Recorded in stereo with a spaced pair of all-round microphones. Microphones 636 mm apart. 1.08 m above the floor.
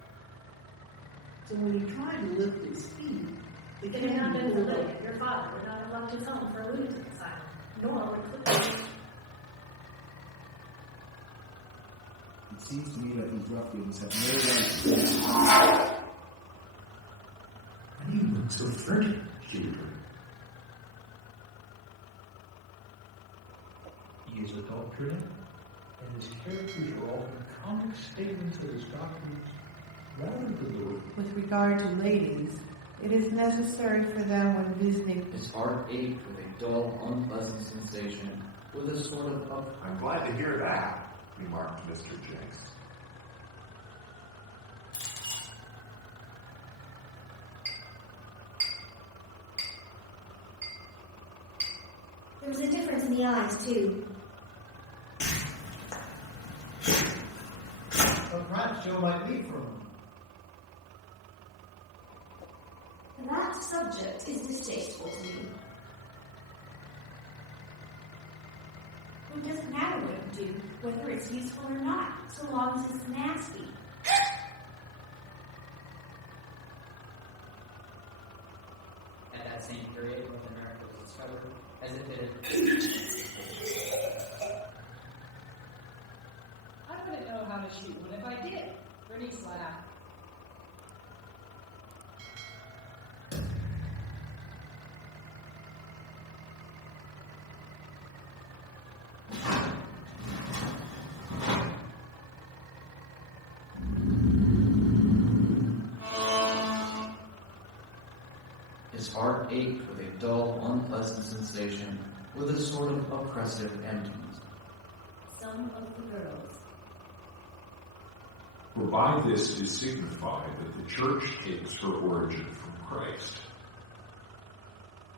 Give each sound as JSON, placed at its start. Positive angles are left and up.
{"t": 1.5, "sound": "a woman speaking", "side_deg": 10, "distance_m": 2.0}
{"t": 3.8, "sound": "a woman speaking", "side_deg": 65, "distance_m": 1.2}
{"t": 8.5, "sound": "a snare drum", "side_deg": -60, "distance_m": 1.2}
{"t": 12.5, "sound": "a man speaking", "side_deg": -45, "distance_m": 1.7}
{"t": 14.1, "sound": "a toilet flushing", "side_deg": 10, "distance_m": 1.8}
{"t": 18.0, "sound": "a man speaking", "side_deg": -25, "distance_m": 1.1}
{"t": 24.2, "sound": "a man speaking", "side_deg": 40, "distance_m": 1.8}
{"t": 31.2, "sound": "a woman speaking", "side_deg": -45, "distance_m": 0.6}
{"t": 35.3, "sound": "a man speaking", "side_deg": -5, "distance_m": 1.2}
{"t": 39.8, "sound": "a man speaking", "side_deg": -25, "distance_m": 1.2}
{"t": 44.9, "sound": "a clink", "side_deg": 55, "distance_m": 0.8}
{"t": 47.6, "sound": "a clink", "side_deg": -65, "distance_m": 1.2}
{"t": 52.4, "sound": "a woman speaking", "side_deg": 10, "distance_m": 1.6}
{"t": 55.2, "sound": "a whoosh", "side_deg": 50, "distance_m": 0.8}
{"t": 58.3, "sound": "a man speaking", "side_deg": 80, "distance_m": 1.5}
{"t": 63.2, "sound": "a woman speaking", "side_deg": -20, "distance_m": 1.1}
{"t": 69.3, "sound": "a woman speaking", "side_deg": 10, "distance_m": 1.6}
{"t": 74.0, "sound": "a gasp", "side_deg": -80, "distance_m": 0.6}
{"t": 79.3, "sound": "a man speaking", "side_deg": 50, "distance_m": 0.9}
{"t": 82.4, "sound": "a splash", "side_deg": -55, "distance_m": 1.5}
{"t": 86.9, "sound": "a woman speaking", "side_deg": 10, "distance_m": 0.6}
{"t": 93.3, "sound": "a thud", "side_deg": 40, "distance_m": 1.4}
{"t": 99.3, "sound": "a drawer", "side_deg": -10, "distance_m": 2.0}
{"t": 103.7, "sound": "snoring", "side_deg": -55, "distance_m": 1.6}
{"t": 106.0, "sound": "a blender", "side_deg": 15, "distance_m": 0.9}
{"t": 108.9, "sound": "a man speaking", "side_deg": 0, "distance_m": 1.7}
{"t": 115.3, "sound": "a woman speaking", "side_deg": 55, "distance_m": 0.9}
{"t": 118.8, "sound": "a man speaking", "side_deg": 35, "distance_m": 0.9}